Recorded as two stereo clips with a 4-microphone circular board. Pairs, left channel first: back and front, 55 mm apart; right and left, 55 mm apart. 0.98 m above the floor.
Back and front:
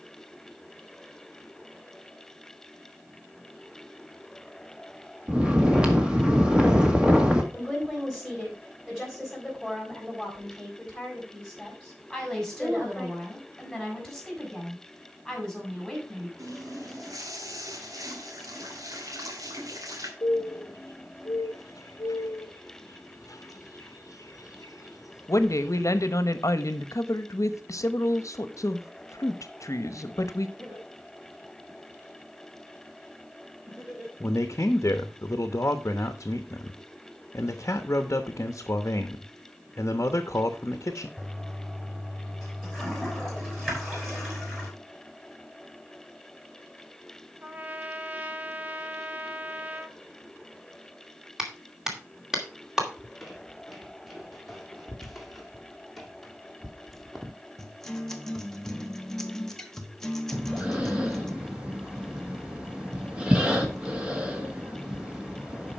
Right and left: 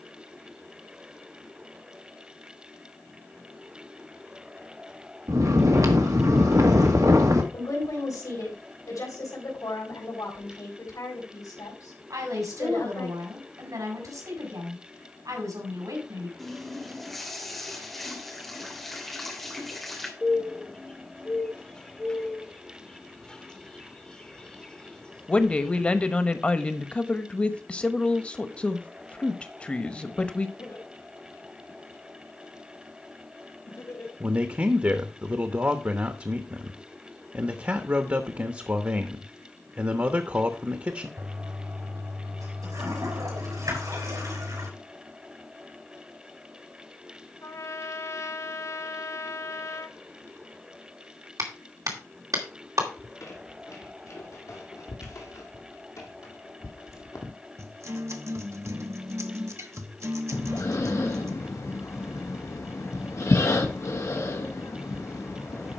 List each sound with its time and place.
5.3 s snoring: 75° left, 1.6 m
7.5 s a woman speaking: 85° right, 4.5 m
12.1 s a woman speaking: 95° left, 4.5 m
16.4 s a running tap: 5° right, 2.5 m
20.2 s a bird: 165° right, 0.8 m
25.3 s a woman speaking: 160° right, 1.0 m
30.6 s laughter: 70° right, 3 m
34.2 s a man speaking: 140° left, 0.9 m
41.2 s a toilet flushing: 85° left, 6 m
47.4 s a trumpet: 60° right, 0.7 m
51.4 s a clap: 80° left, 2 m
53.0 s a squeak: 90° right, 2 m
57.6 s a guitar: 100° left, 1.1 m
60.3 s breathing: 70° right, 2.0 m